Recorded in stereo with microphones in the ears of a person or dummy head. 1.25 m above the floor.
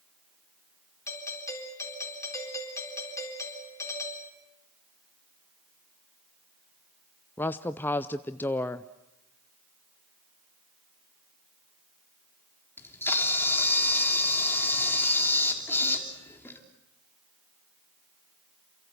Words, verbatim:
Roscoe paused at the door.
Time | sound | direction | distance
1.1 | a doorbell | 15° left (ahead or behind) | 4 m
7.4 | a woman speaking | 10° left (ahead or behind) | 0.6 m
12.8 | a camera shutter | 15° left (ahead or behind) | 3 m